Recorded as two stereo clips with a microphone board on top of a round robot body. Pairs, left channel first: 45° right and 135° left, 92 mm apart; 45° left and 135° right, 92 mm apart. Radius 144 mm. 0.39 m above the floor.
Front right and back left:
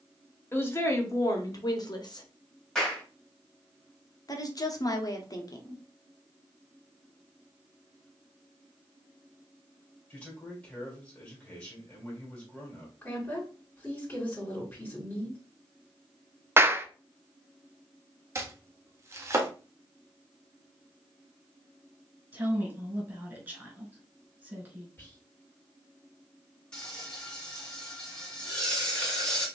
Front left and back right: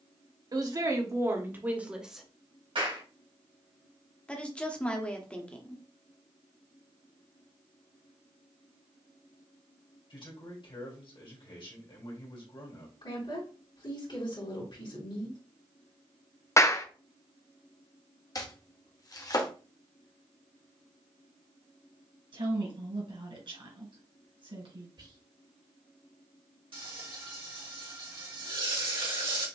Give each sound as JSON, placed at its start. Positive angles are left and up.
{"t": 0.5, "sound": "a woman speaking", "azimuth_deg": -105, "distance_m": 1.8}
{"t": 2.8, "sound": "a clap", "azimuth_deg": -130, "distance_m": 2.5}
{"t": 4.3, "sound": "a woman speaking", "azimuth_deg": -25, "distance_m": 1.4}
{"t": 10.1, "sound": "a man speaking", "azimuth_deg": 25, "distance_m": 2.5}
{"t": 13.0, "sound": "a woman speaking", "azimuth_deg": 20, "distance_m": 2.5}
{"t": 16.6, "sound": "a clap", "azimuth_deg": 85, "distance_m": 0.8}
{"t": 18.4, "sound": "chopping", "azimuth_deg": 80, "distance_m": 1.2}
{"t": 22.3, "sound": "a woman speaking", "azimuth_deg": -155, "distance_m": 3.0}
{"t": 25.0, "sound": "whispering", "azimuth_deg": -115, "distance_m": 3.5}
{"t": 26.7, "sound": "frying", "azimuth_deg": -125, "distance_m": 3.0}